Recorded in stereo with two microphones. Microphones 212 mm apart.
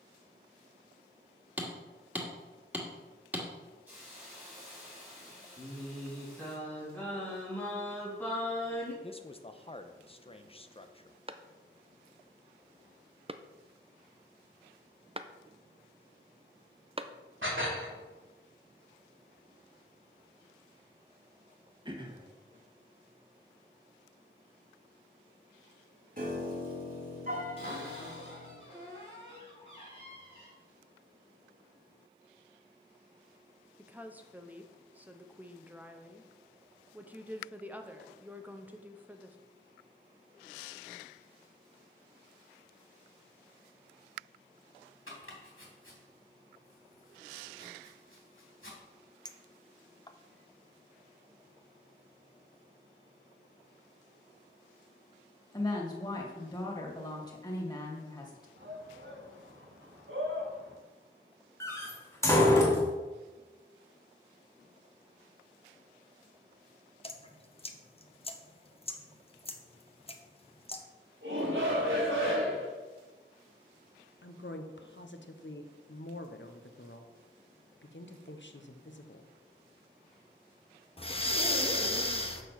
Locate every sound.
1.6 s hammering: 5° right (ahead or behind), 1.7 m
3.9 s a hiss: 10° right (ahead or behind), 5 m
5.6 s singing: 10° left (ahead or behind), 5 m
9.0 s a man speaking: 25° left (ahead or behind), 0.7 m
11.3 s a clap: 25° right (ahead or behind), 0.5 m
17.4 s dishes clattering: 70° right (ahead or behind), 2.5 m
21.9 s throat clearing: 20° right (ahead or behind), 1.2 m
26.2 s a piano: 40° right (ahead or behind), 2.5 m
27.6 s a cupboard door: 30° left (ahead or behind), 5 m
33.8 s a woman speaking: 10° right (ahead or behind), 0.8 m
45.1 s chopping: 70° left (ahead or behind), 3 m
49.2 s a clink: 20° left (ahead or behind), 0.5 m
55.5 s a woman speaking: 20° left (ahead or behind), 2 m
58.6 s a shout: 65° right (ahead or behind), 2.5 m
61.6 s a door slam: 15° left (ahead or behind), 2 m
67.0 s dripping: 25° left (ahead or behind), 0.9 m
71.2 s a shout: 70° right (ahead or behind), 3.5 m
74.2 s a woman speaking: 60° left (ahead or behind), 0.9 m
81.0 s breathing: 25° left (ahead or behind), 0.9 m